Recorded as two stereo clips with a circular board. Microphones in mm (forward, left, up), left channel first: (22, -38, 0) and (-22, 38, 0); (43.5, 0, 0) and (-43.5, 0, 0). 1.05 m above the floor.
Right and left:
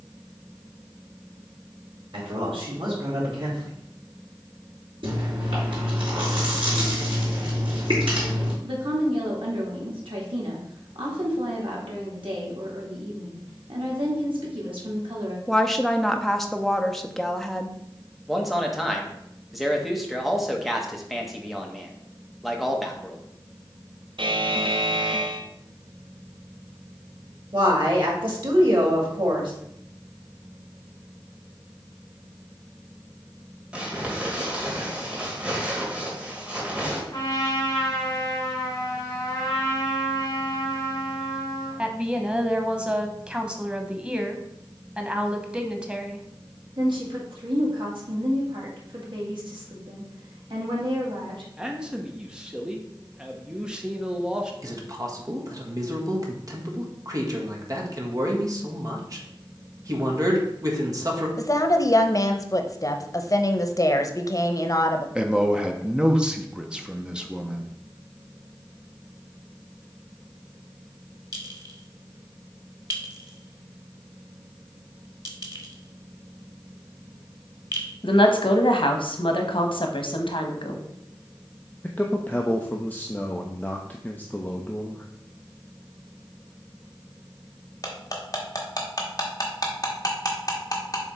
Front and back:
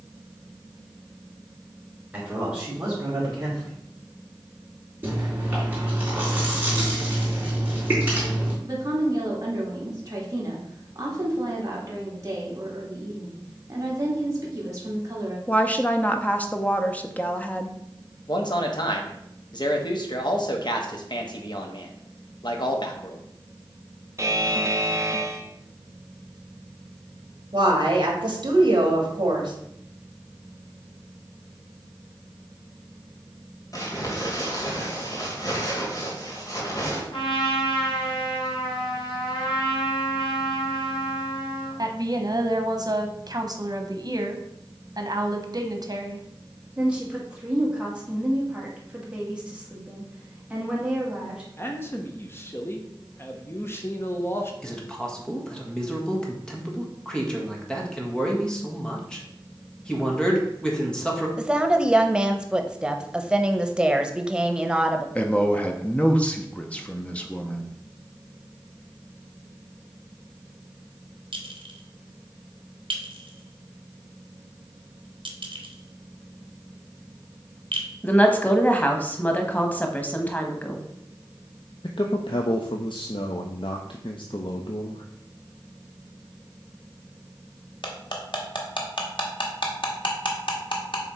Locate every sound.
2.1 s a man speaking: 110° left, 3.5 m; by 3.7 s 135° left, 2.5 m
5.0 s chewing: 110° left, 3.5 m
8.6 s a woman speaking: 130° left, 2 m
15.5 s a woman speaking: 25° left, 0.6 m
18.3 s a man speaking: 30° left, 1.1 m
24.2 s a buzzer: 125° left, 0.6 m
27.5 s a woman speaking: 150° left, 1.9 m
33.7 s crumpling: 45° left, 1.8 m
37.1 s a trumpet: 15° right, 2 m
41.8 s a woman speaking: 165° right, 0.9 m
46.8 s a woman speaking: 100° left, 2 m
51.6 s a man speaking: 45° left, 0.8 m
54.6 s a man speaking: 80° left, 1.5 m
61.4 s a woman speaking: 105° right, 0.6 m
65.2 s a man speaking: 55° left, 0.7 m
71.3 s a clink: 165° left, 1.1 m
78.0 s a woman speaking: 70° right, 0.9 m
81.8 s a man speaking: 10° left, 0.6 m
87.8 s cutlery clinking: 15° right, 1.3 m